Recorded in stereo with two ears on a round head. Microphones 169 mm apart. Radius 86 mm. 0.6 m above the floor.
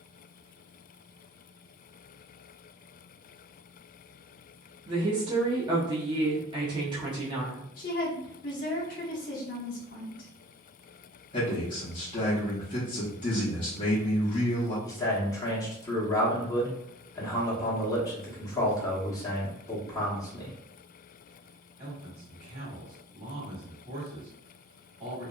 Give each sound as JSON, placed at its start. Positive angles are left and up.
{"t": 4.9, "sound": "a woman speaking", "side_deg": -25, "distance_m": 0.6}
{"t": 7.8, "sound": "a woman speaking", "side_deg": 50, "distance_m": 1.2}
{"t": 11.3, "sound": "a man speaking", "side_deg": 25, "distance_m": 0.9}
{"t": 14.8, "sound": "a man speaking", "side_deg": 20, "distance_m": 0.9}
{"t": 21.8, "sound": "a man speaking", "side_deg": -15, "distance_m": 1.3}